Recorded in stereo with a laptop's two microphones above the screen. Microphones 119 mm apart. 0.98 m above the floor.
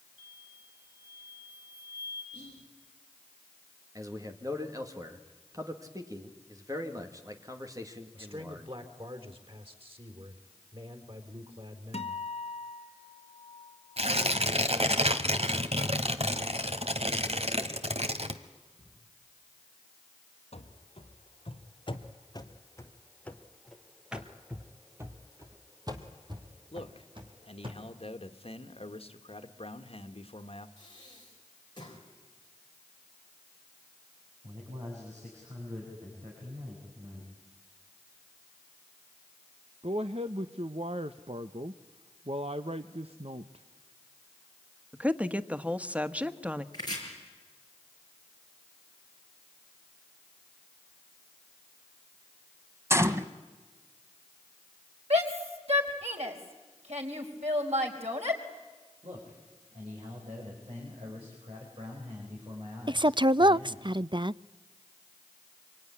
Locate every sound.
0.2 s an explosion: 45° left (ahead or behind), 5.5 m
2.3 s whispering: 50° left (ahead or behind), 7 m
4.0 s a man speaking: 30° right (ahead or behind), 1.8 m
8.1 s a man speaking: 45° right (ahead or behind), 4 m
11.9 s a guitar: 60° left (ahead or behind), 1.5 m
14.0 s tearing paper: 60° right (ahead or behind), 1.3 m
18.8 s writing: 35° left (ahead or behind), 8 m
20.5 s running footsteps: 60° left (ahead or behind), 1.9 m; by 27.7 s 45° right (ahead or behind), 3 m
26.7 s a man speaking: 55° left (ahead or behind), 1.6 m
30.8 s breathing: 40° left (ahead or behind), 4 m
34.4 s a man speaking: 70° right (ahead or behind), 6.5 m
39.8 s a man speaking: 55° right (ahead or behind), 0.7 m
44.9 s a woman speaking: 10° right (ahead or behind), 1.2 m
46.7 s chopping: 35° left (ahead or behind), 5.5 m
52.9 s a gunshot: 20° right (ahead or behind), 1.3 m
55.1 s a shout: 60° right (ahead or behind), 5 m
59.0 s a man speaking: 50° right (ahead or behind), 5 m
62.9 s a woman speaking: 40° right (ahead or behind), 0.5 m